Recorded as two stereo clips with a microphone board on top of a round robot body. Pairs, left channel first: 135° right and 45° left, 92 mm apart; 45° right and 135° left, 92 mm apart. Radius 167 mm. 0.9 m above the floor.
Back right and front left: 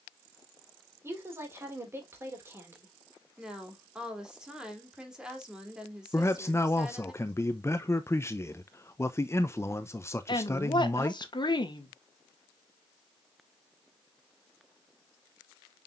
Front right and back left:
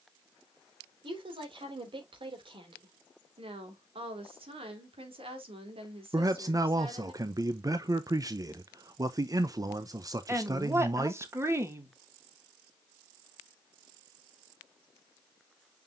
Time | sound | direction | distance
1.0 | a woman speaking | 110° left | 3.5 m
3.4 | a woman speaking | 125° left | 3 m
6.1 | a man speaking | 170° left | 0.8 m
10.3 | a woman speaking | 165° right | 1.9 m